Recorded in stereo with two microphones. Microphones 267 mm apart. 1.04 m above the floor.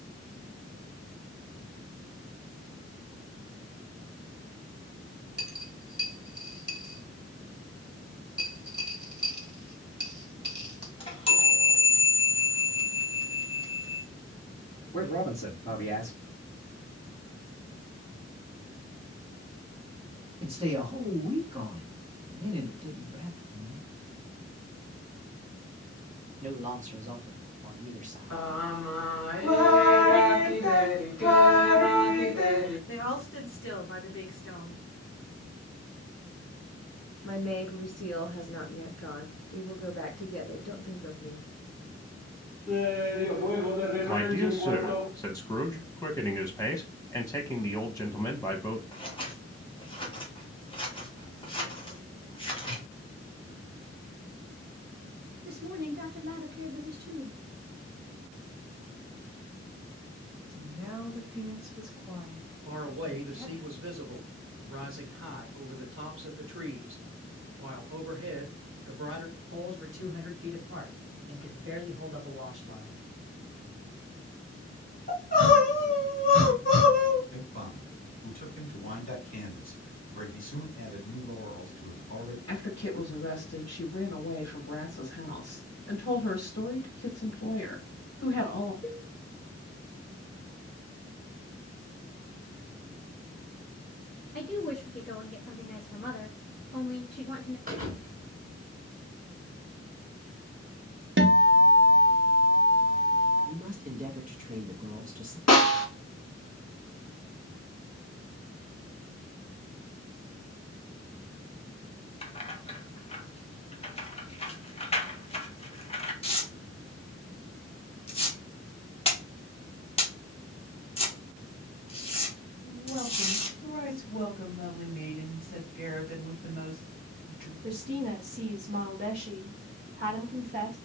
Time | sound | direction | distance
5.4 | a dropped coin | 40° right (ahead or behind) | 1.0 m
11.0 | a chime | 20° left (ahead or behind) | 1.1 m
14.9 | a man speaking | 20° left (ahead or behind) | 1.9 m
20.4 | a man speaking | 20° right (ahead or behind) | 1.1 m
26.4 | a man speaking | 30° right (ahead or behind) | 0.9 m
28.3 | singing | 75° left (ahead or behind) | 1.8 m
32.9 | a woman speaking | 50° left (ahead or behind) | 1.5 m
37.2 | a woman speaking | 70° left (ahead or behind) | 1.6 m
42.7 | laughter | 60° left (ahead or behind) | 1.7 m
44.1 | a man speaking | 10° left (ahead or behind) | 0.6 m
48.9 | scissors | 20° left (ahead or behind) | 1.1 m
55.5 | a woman speaking | 40° right (ahead or behind) | 1.2 m
60.5 | a woman speaking | centre (ahead or behind) | 1.5 m
62.6 | a man speaking | 50° right (ahead or behind) | 1.2 m
69.4 | a man speaking | 50° right (ahead or behind) | 1.5 m
75.1 | crying | 35° left (ahead or behind) | 2.5 m
77.3 | a man speaking | 30° left (ahead or behind) | 2 m
82.5 | a woman speaking | 60° left (ahead or behind) | 1.8 m
88.8 | a cowbell | 40° left (ahead or behind) | 1.5 m
94.3 | a woman speaking | 40° left (ahead or behind) | 1.4 m
97.7 | a thud | 30° right (ahead or behind) | 1.5 m
101.2 | a guitar | 50° right (ahead or behind) | 0.5 m
103.5 | a woman speaking | 30° right (ahead or behind) | 1.0 m
105.5 | a snare drum | 70° left (ahead or behind) | 1.4 m
112.2 | keys jangling | 20° left (ahead or behind) | 0.5 m
116.2 | tearing paper | 20° left (ahead or behind) | 0.8 m
122.6 | a woman speaking | 35° left (ahead or behind) | 2 m
127.6 | a woman speaking | 40° right (ahead or behind) | 1.1 m